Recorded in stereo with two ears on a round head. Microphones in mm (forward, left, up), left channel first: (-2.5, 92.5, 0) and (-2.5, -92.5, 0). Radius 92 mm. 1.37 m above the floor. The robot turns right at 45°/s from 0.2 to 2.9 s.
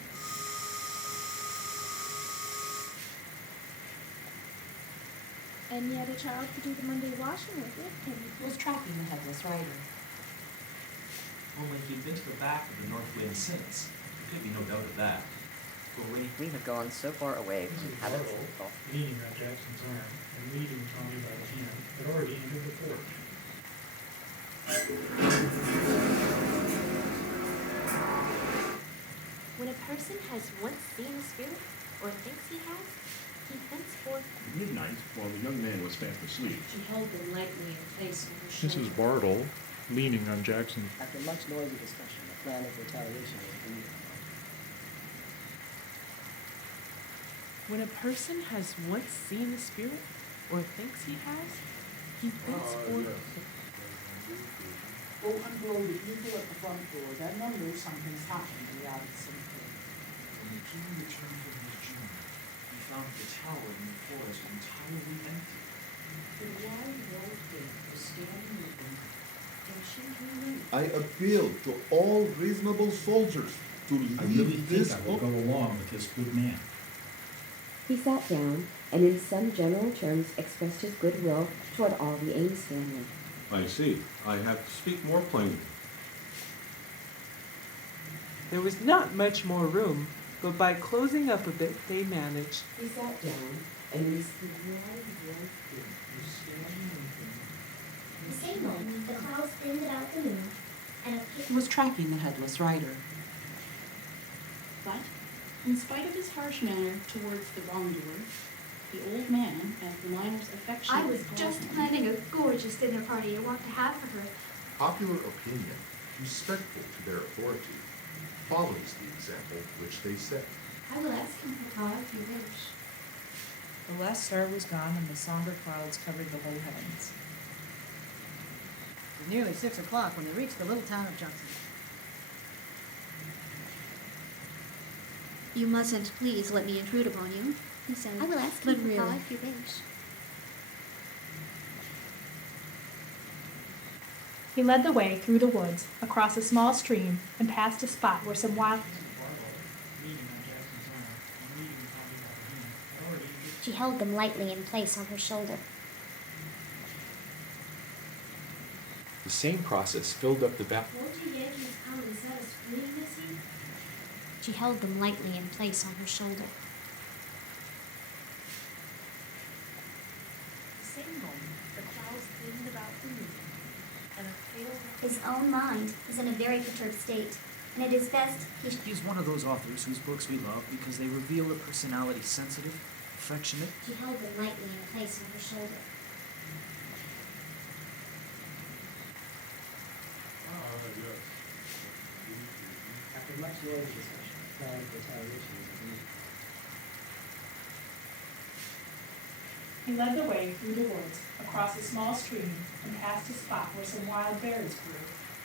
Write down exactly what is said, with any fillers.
And yet a child could do the Monday washing with it. Can you was tracking the headless rider. Well, when he'd been to the back of the North Wind since, there could be no doubt of that. But we, we have gone so far away from the habits of people. Leaning on Jackson's arm and leading Tommy by the hand, had already entered the porch. When a person has once seen a spirit, or thinks he has, he thenceforth... At midnight, while the young man was fast asleep, she held him lightly in place on her shoulder. Missus Bartle, leaning on Jackson. After much noisy discussion, a plan of retaliation was agreed upon. When a person has once seen a spirit, or thinks he has, he thenceforth... Uh, yes. Go and blow the eagle at the front door, then they'll know something's happened in the Addison place. When the king returned from his journey, he found the tower in the forest entirely empty. The wide white gate was standing open, and she came in. I appeal to all reasonable soldiers to leave I really this think I will go along with this good man. He sat down, and in some general terms expressed his goodwill toward all the Ames family. I see. I have to speak more plainly. There was not much more room, but by closing up a bit, they managed. He sat down, and in the wide white gate was standing open. The same moment, the clouds thinned about the moon, and a pit was tracking the headless rider. But, in spite of his harsh manner towards the wrongdoer, the old man, as the miner's affection... I was just planning a gorgeous dinner party I want to have for her. Popular opinion, respectful to their authority, follows the example which they set. I will ask him, Papa, if you wish. The last star was gone, and the somber clouds covered the whole heavens. It was nearly six o'clock when they reached the little town of Johnson. You mustn't please let me intrude upon you, he said. I will ask him, really. Papa, if you wish. He led the way through the woods, across a small stream, and past a spot where some wild... She held them lightly in place on her shoulder. The same process filled up the back... She held them lightly in place on her shoulder. The same moment, the clouds thinned about the moon, and a pale... His own mind is in a very perturbed state, and it is best he... He's one of those authors whose books we love because they reveal a personality sensitive, affectionate... She held them lightly in place on her shoulder. Ah, yes. After much noise discussion, a plan of retaliation was agreed. He led the way through the woods, across a small stream, and past a spot where some wild berries grew.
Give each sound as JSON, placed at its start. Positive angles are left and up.
{"t": 5.7, "sound": "a woman speaking", "side_deg": 20, "distance_m": 0.8}
{"t": 8.4, "sound": "a woman speaking", "side_deg": 40, "distance_m": 1.9}
{"t": 11.5, "sound": "a man speaking", "side_deg": -80, "distance_m": 4.5}
{"t": 16.4, "sound": "a man speaking", "side_deg": 0, "distance_m": 0.8}
{"t": 17.7, "sound": "a man speaking", "side_deg": -75, "distance_m": 9.0}
{"t": 24.7, "sound": "a sliding door", "side_deg": -85, "distance_m": 7.5}
{"t": 29.6, "sound": "a woman speaking", "side_deg": 0, "distance_m": 2.0}
{"t": 34.4, "sound": "a man speaking", "side_deg": 25, "distance_m": 1.3}
{"t": 36.7, "sound": "a woman speaking", "side_deg": -90, "distance_m": 9.0}
{"t": 38.6, "sound": "a man speaking", "side_deg": 50, "distance_m": 0.7}
{"t": 41.0, "sound": "a man speaking", "side_deg": 20, "distance_m": 1.5}
{"t": 47.7, "sound": "a woman speaking", "side_deg": 50, "distance_m": 0.7}
{"t": 52.4, "sound": "a man speaking", "side_deg": -40, "distance_m": 1.6}
{"t": 55.2, "sound": "a woman speaking", "side_deg": -20, "distance_m": 4.5}
{"t": 60.3, "sound": "a man speaking", "side_deg": -75, "distance_m": 8.5}
{"t": 66.4, "sound": "a woman speaking", "side_deg": -35, "distance_m": 5.0}
{"t": 70.7, "sound": "a man speaking", "side_deg": -30, "distance_m": 1.3}
{"t": 74.2, "sound": "a man speaking", "side_deg": -40, "distance_m": 3.0}
{"t": 77.9, "sound": "a woman speaking", "side_deg": -25, "distance_m": 0.9}
{"t": 83.5, "sound": "a man speaking", "side_deg": 75, "distance_m": 1.1}
{"t": 88.5, "sound": "a woman speaking", "side_deg": 15, "distance_m": 0.9}
{"t": 92.8, "sound": "a woman speaking", "side_deg": -25, "distance_m": 3.5}
{"t": 94.4, "sound": "a woman speaking", "side_deg": -80, "distance_m": 5.5}
{"t": 98.3, "sound": "a woman speaking", "side_deg": -90, "distance_m": 5.0}
{"t": 101.5, "sound": "a woman speaking", "side_deg": -65, "distance_m": 1.3}
{"t": 104.8, "sound": "a woman speaking", "side_deg": -30, "distance_m": 3.0}
{"t": 110.9, "sound": "a woman speaking", "side_deg": -65, "distance_m": 2.0}
{"t": 114.8, "sound": "a man speaking", "side_deg": -75, "distance_m": 2.0}
{"t": 120.9, "sound": "a woman speaking", "side_deg": -90, "distance_m": 8.5}
{"t": 123.9, "sound": "a woman speaking", "side_deg": 45, "distance_m": 1.5}
{"t": 129.2, "sound": "a man speaking", "side_deg": -65, "distance_m": 0.7}
{"t": 135.6, "sound": "a woman speaking", "side_deg": -60, "distance_m": 0.8}
{"t": 138.2, "sound": "a woman speaking", "side_deg": 45, "distance_m": 1.0}
{"t": 144.6, "sound": "a woman speaking", "side_deg": -5, "distance_m": 1.3}
{"t": 148.9, "sound": "a man speaking", "side_deg": -80, "distance_m": 4.5}
{"t": 153.6, "sound": "a woman speaking", "side_deg": -5, "distance_m": 1.2}
{"t": 159.2, "sound": "a man speaking", "side_deg": -25, "distance_m": 1.1}
{"t": 160.9, "sound": "a woman speaking", "side_deg": -85, "distance_m": 8.0}
{"t": 164.4, "sound": "a woman speaking", "side_deg": 75, "distance_m": 1.1}
{"t": 170.8, "sound": "a woman speaking", "side_deg": 0, "distance_m": 3.0}
{"t": 175.0, "sound": "a woman speaking", "side_deg": -80, "distance_m": 2.5}
{"t": 178.8, "sound": "a man speaking", "side_deg": -75, "distance_m": 0.9}
{"t": 183.8, "sound": "a woman speaking", "side_deg": -70, "distance_m": 7.0}
{"t": 190.4, "sound": "a man speaking", "side_deg": -85, "distance_m": 8.5}
{"t": 193.1, "sound": "a man speaking", "side_deg": -60, "distance_m": 4.5}
{"t": 199.9, "sound": "a woman speaking", "side_deg": -35, "distance_m": 4.0}